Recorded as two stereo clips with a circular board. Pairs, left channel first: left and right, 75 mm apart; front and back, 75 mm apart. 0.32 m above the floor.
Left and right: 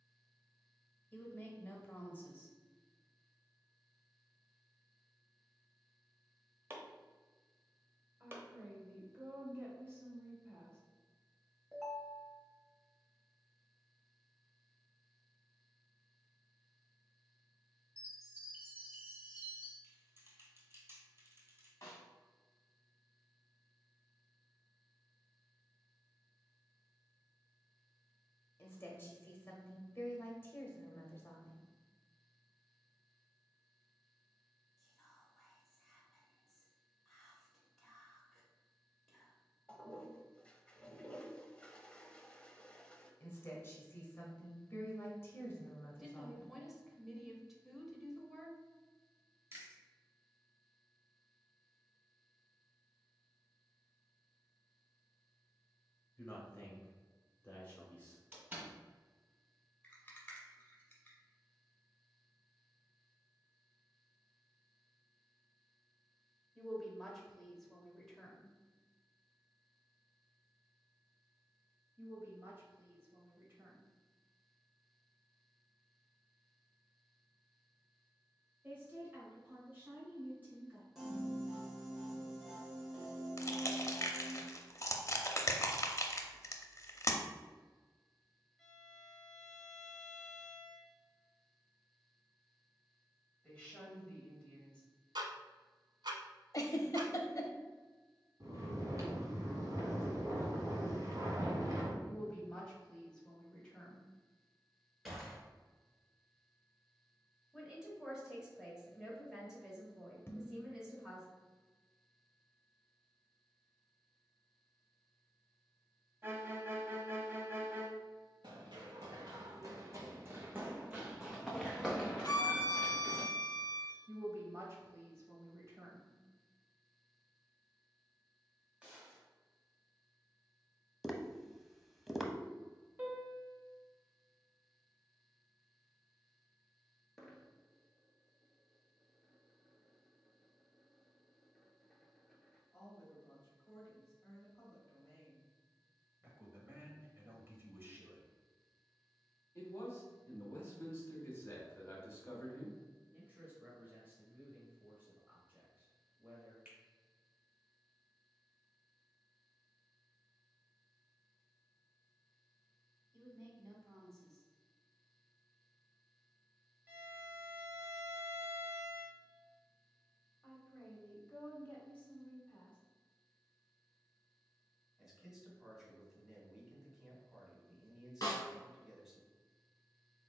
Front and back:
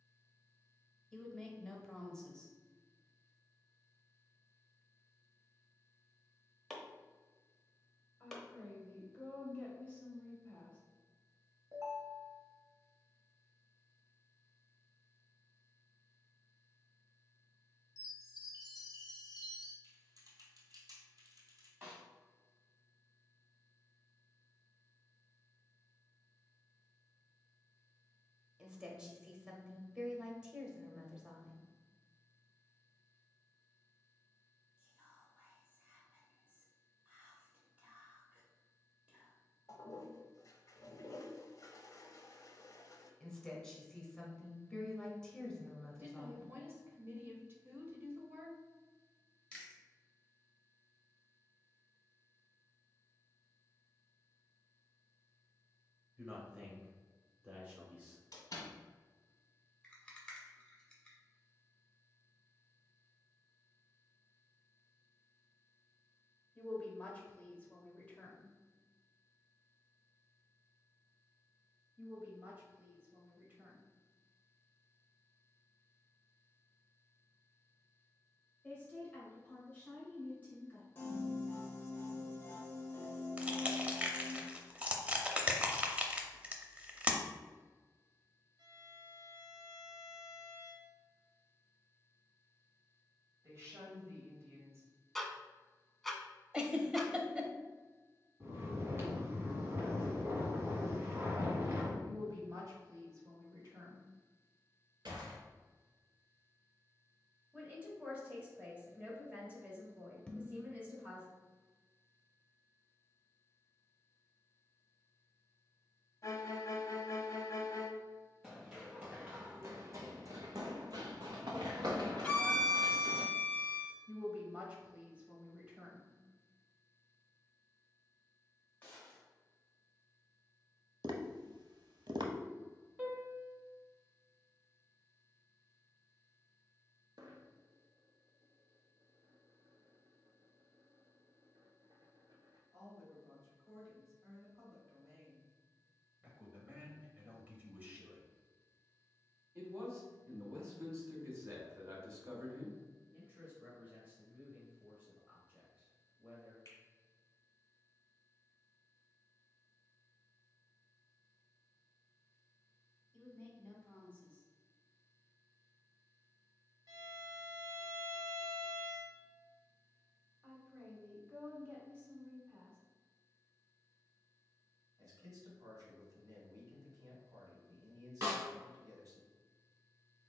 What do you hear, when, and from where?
1.1 s a woman speaking: 70° left, 1.0 m
6.7 s chopping: 80° right, 0.9 m
8.2 s a woman speaking: 55° right, 1.9 m
11.7 s a ringtone: 175° left, 1.1 m
18.0 s a chime: 30° right, 1.3 m
19.8 s typing on a keyboard: 145° right, 1.5 m
21.8 s a snare drum: 125° left, 1.9 m
28.6 s a woman speaking: 110° left, 1.0 m
34.8 s whispering: 175° left, 1.4 m
39.7 s a toilet flushing: 15° left, 0.7 m
43.2 s a woman speaking: 75° left, 1.3 m
46.0 s a woman speaking: 175° right, 1.0 m
49.5 s chewing: 65° right, 1.1 m
56.2 s a man speaking: 125° left, 1.1 m
58.3 s a door slam: 30° right, 1.3 m
59.8 s a rattle: 65° left, 1.5 m
66.5 s a woman speaking: 10° left, 1.0 m
72.0 s a woman speaking: 125° right, 1.3 m
78.6 s a woman speaking: 50° right, 1.3 m
81.0 s a piano: 20° right, 1.0 m
83.4 s crushing: 115° left, 0.5 m
88.6 s a violin: 175° left, 0.9 m
93.4 s a woman speaking: 160° left, 1.8 m
95.2 s ticking: 85° right, 0.6 m
96.5 s a giggle: 105° left, 0.5 m
98.4 s snoring: 125° right, 1.4 m
102.0 s a woman speaking: 165° left, 1.8 m
105.0 s a gunshot: straight behind, 1.8 m
107.5 s a woman speaking: 155° right, 1.5 m
110.3 s dishes clattering: 70° left, 0.6 m
116.2 s a violin: 35° right, 0.6 m
118.4 s running footsteps: 95° right, 1.2 m; by 123.2 s 165° left, 1.9 m
122.2 s a violin: 75° left, 0.7 m
124.1 s a woman speaking: 115° right, 1.2 m
128.8 s a gunshot: 40° right, 1.3 m
131.0 s tapping: straight behind, 0.5 m
133.0 s a piano: 130° right, 1.0 m
137.2 s a dropped coin: 175° left, 1.1 m
142.7 s a woman speaking: 140° left, 1.9 m
146.2 s a man speaking: 130° right, 1.1 m
149.6 s a man speaking: 140° left, 1.8 m
153.1 s a man speaking: 135° right, 1.4 m
156.7 s a finger snap: 30° right, 1.9 m
163.1 s a woman speaking: 60° right, 1.8 m
166.9 s a violin: 155° right, 0.9 m
170.4 s a woman speaking: 140° left, 1.7 m
175.0 s a man speaking: 175° right, 1.8 m
178.2 s a snare drum: 125° left, 1.6 m